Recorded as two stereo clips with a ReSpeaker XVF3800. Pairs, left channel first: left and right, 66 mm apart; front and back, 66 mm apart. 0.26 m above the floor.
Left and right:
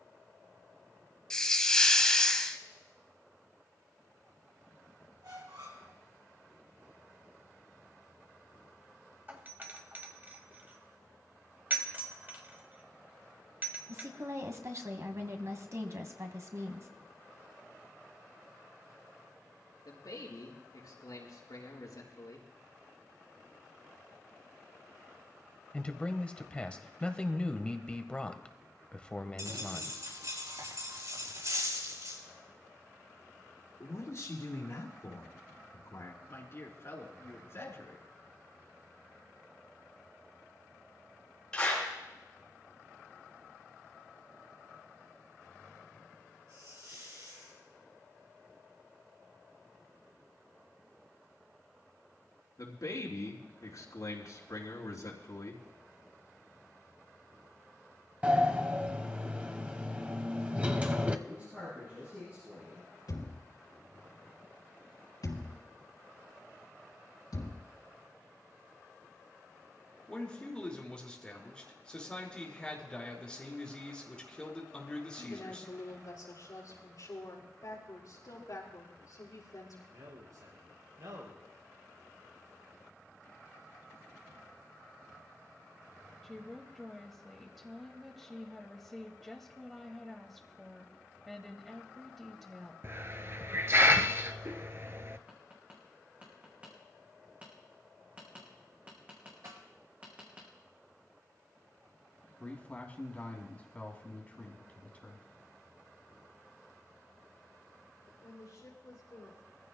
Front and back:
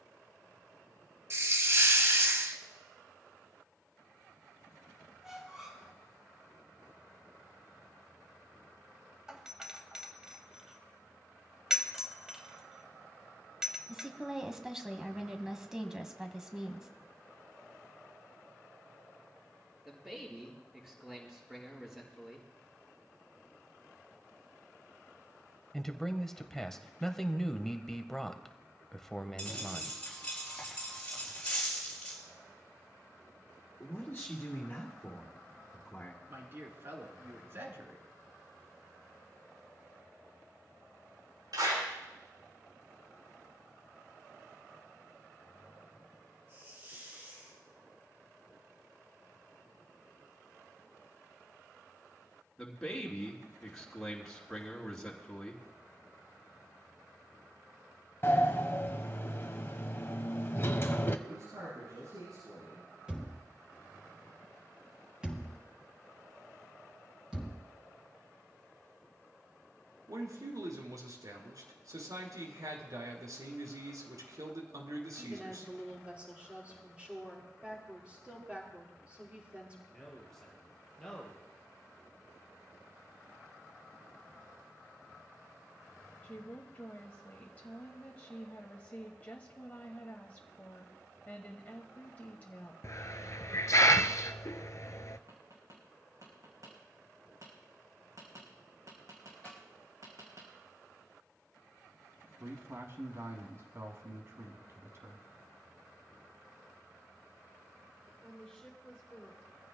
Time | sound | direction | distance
1.3 | a hiss | 165° left | 1.0 m
5.2 | a squeak | 95° right | 5 m
9.3 | a doorbell | 110° right | 1.5 m
13.9 | a woman speaking | 100° right | 1.4 m
19.9 | a man speaking | 95° left | 4 m
25.7 | a man speaking | 70° left | 0.9 m
29.4 | a dropped coin | 75° right | 7 m
33.8 | a man speaking | 65° left | 3 m
36.3 | a man speaking | 130° left | 3 m
41.5 | a clap | 165° left | 7 m
46.5 | a hiss | 125° right | 7.5 m
52.6 | a man speaking | 85° left | 3 m
58.2 | a sliding door | 30° right | 0.9 m
61.3 | a man speaking | 150° right | 9 m
63.1 | a thud | 105° left | 4.5 m
70.1 | a man speaking | 165° left | 3.5 m
75.2 | a woman speaking | 110° left | 5 m
79.9 | a man speaking | 80° right | 5 m
86.2 | a woman speaking | 5° left | 1.2 m
92.8 | a hiss | 40° right | 0.7 m
95.3 | tapping | 160° right | 4.5 m
99.4 | a snare drum | 70° right | 8.5 m
102.4 | a man speaking | 150° left | 2 m
108.2 | a woman speaking | 75° left | 3 m